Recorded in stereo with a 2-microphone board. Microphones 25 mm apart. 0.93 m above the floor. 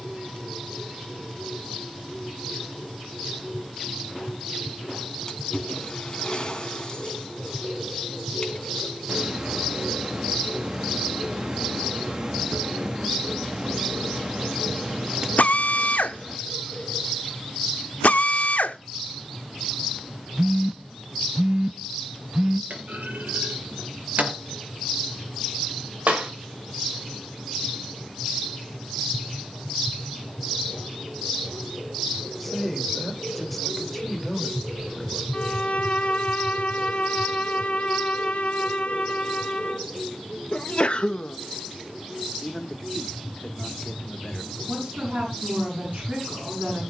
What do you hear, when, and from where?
5.3 s a splash: 30° left (ahead or behind), 3.5 m
9.1 s a hiss: 30° right (ahead or behind), 1.7 m
15.4 s a drill: 85° left, 1.3 m
20.4 s a phone buzzing: 25° right (ahead or behind), 0.7 m
22.7 s a clunk: 75° right (ahead or behind), 4 m
26.1 s a clap: 75° right (ahead or behind), 4 m
32.4 s a man speaking: centre (ahead or behind), 3 m
35.3 s a violin: 55° left (ahead or behind), 2.5 m
40.5 s a sneeze: 45° left (ahead or behind), 1.1 m
42.4 s a man speaking: 25° left (ahead or behind), 1.8 m
44.6 s a woman speaking: 55° right (ahead or behind), 10 m